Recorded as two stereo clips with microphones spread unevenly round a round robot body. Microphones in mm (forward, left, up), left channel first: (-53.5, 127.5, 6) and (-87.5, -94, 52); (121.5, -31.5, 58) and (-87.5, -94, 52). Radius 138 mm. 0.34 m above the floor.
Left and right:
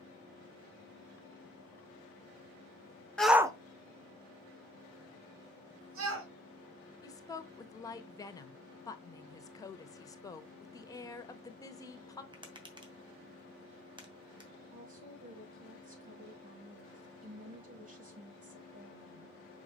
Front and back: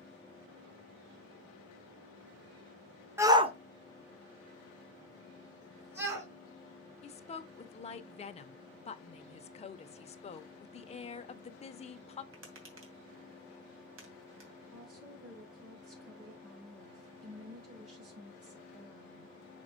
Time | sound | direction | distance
3.2 | a shout | 135° left | 1.0 m
7.0 | a woman speaking | 50° left | 0.9 m
12.3 | tapping | 170° right | 2.5 m
14.7 | a woman speaking | 155° right | 4.5 m